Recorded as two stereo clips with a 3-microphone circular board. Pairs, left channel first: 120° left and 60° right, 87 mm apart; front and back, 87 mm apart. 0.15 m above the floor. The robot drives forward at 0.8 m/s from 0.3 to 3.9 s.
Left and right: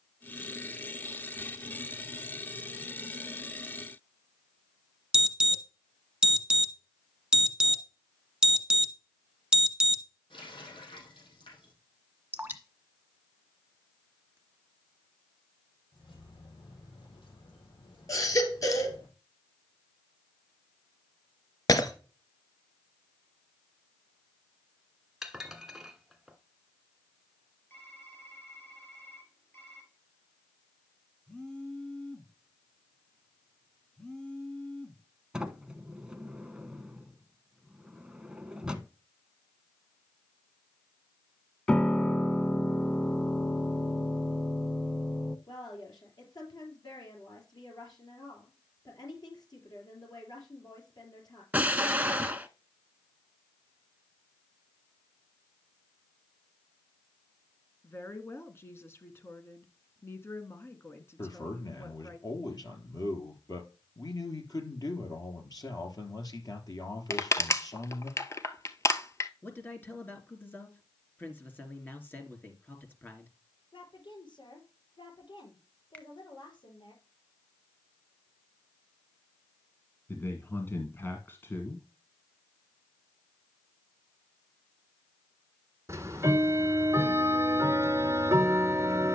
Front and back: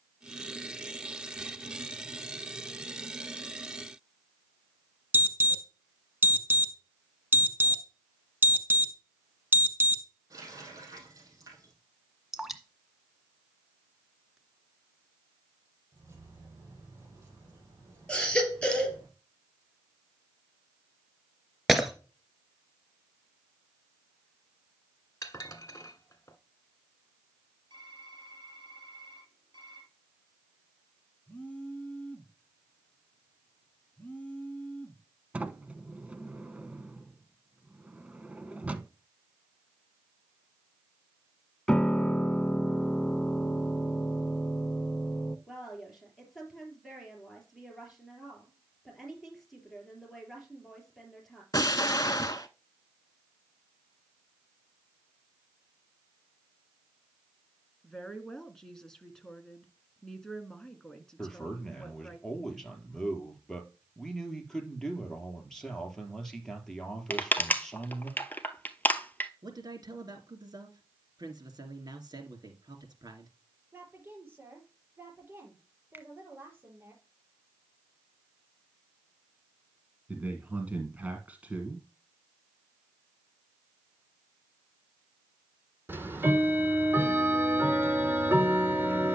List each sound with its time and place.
5.1 s an alarm: 135° right, 1.1 m
10.3 s a running tap: 135° left, 4.5 m
12.3 s dripping: 95° right, 1.7 m
15.9 s keys jangling: 125° left, 4.5 m
18.1 s a baby crying: 75° left, 2.5 m
21.7 s breaking glass: 90° left, 1.5 m
25.2 s dishes clattering: 25° left, 1.2 m
27.7 s typing on a keyboard: straight behind, 4 m
31.3 s a phone buzzing: 50° left, 1.4 m
35.3 s a sliding door: 130° right, 0.8 m
41.7 s a piano: 65° left, 0.6 m
45.5 s a woman speaking: 90° left, 4 m
51.5 s an explosion: 5° left, 0.8 m
57.8 s a woman speaking: 80° left, 1.5 m
61.2 s a man speaking: 85° left, 2.5 m
67.1 s crushing: 65° left, 0.8 m
69.4 s a man speaking: straight behind, 2.5 m
73.7 s a woman speaking: 120° left, 4.5 m
75.9 s a finger snap: 170° left, 1.0 m
80.1 s a man speaking: 130° left, 1.5 m
85.9 s ticking: 115° right, 1.1 m